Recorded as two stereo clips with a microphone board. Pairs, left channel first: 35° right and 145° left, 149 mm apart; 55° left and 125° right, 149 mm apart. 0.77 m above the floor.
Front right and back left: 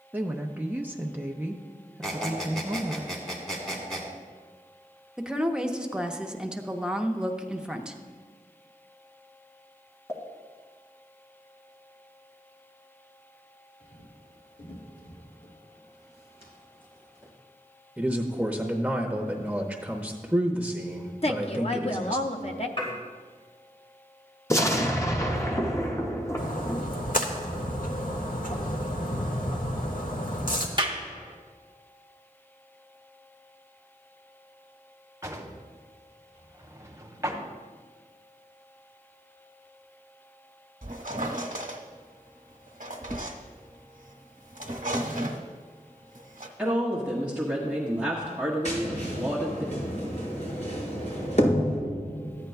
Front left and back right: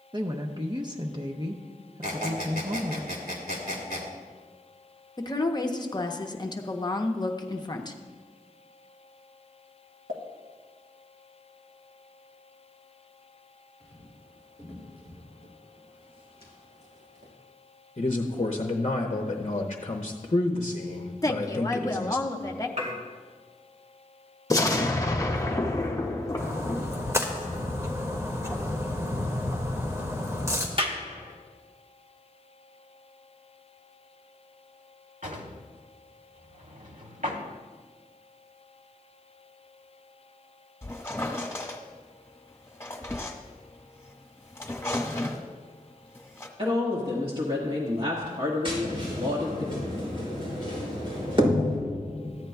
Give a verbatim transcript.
They went after you, said Davy, after we came home. The Colonel raised his glasses and took a long look in front. It is, of course, undeniable that knowledge comes through the seeing. Thank but I you, think I it will, all of it. At all of them, Mister Redmayne laughed heartily and applauded.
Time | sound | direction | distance
0.1 | a woman speaking | 145° right | 0.5 m
2.0 | a squeak | 120° right | 1.7 m
5.2 | a woman speaking | 70° left | 0.6 m
10.1 | a pop | 105° right | 1.3 m
13.8 | footsteps | 35° right | 4 m
18.0 | a man speaking | 65° left | 0.7 m
21.2 | a woman speaking | 5° right | 0.7 m
22.8 | dishes clattering | 85° right | 2.5 m
24.5 | an explosion | 15° left | 0.7 m
26.4 | a splash | 55° right | 1.2 m
30.8 | a clap | 165° right | 0.9 m
35.2 | a drawer | 145° right | 1.1 m
40.8 | a squeak | 130° left | 1.1 m
46.6 | a woman speaking | 140° right | 1.1 m
48.6 | tapping | 70° right | 4.5 m